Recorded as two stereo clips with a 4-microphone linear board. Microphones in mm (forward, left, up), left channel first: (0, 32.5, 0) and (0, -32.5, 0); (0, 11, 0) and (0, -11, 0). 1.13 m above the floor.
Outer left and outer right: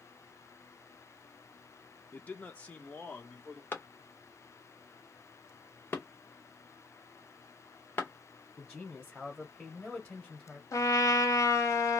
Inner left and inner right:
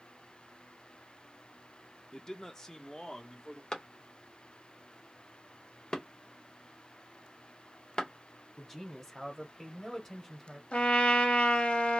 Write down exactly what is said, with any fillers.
It did not seem long before the... The genius, however, paid no attention to my...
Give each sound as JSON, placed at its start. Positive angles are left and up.
{"t": 2.1, "sound": "a man speaking", "side_deg": 25, "distance_m": 0.6}
{"t": 3.7, "sound": "a clap", "side_deg": 30, "distance_m": 0.7}
{"t": 8.6, "sound": "a man speaking", "side_deg": 5, "distance_m": 0.7}
{"t": 10.7, "sound": "a trumpet", "side_deg": 55, "distance_m": 0.9}